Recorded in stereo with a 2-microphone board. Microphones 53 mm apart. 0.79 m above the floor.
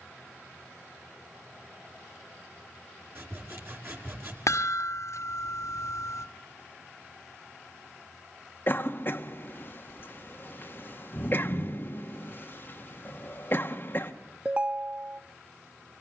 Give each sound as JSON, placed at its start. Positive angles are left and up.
{"t": 3.1, "sound": "sawing", "side_deg": -45, "distance_m": 4.0}
{"t": 4.5, "sound": "a chime", "side_deg": 75, "distance_m": 1.7}
{"t": 8.7, "sound": "a cough", "side_deg": 40, "distance_m": 1.3}
{"t": 14.4, "sound": "a ringtone", "side_deg": -20, "distance_m": 0.6}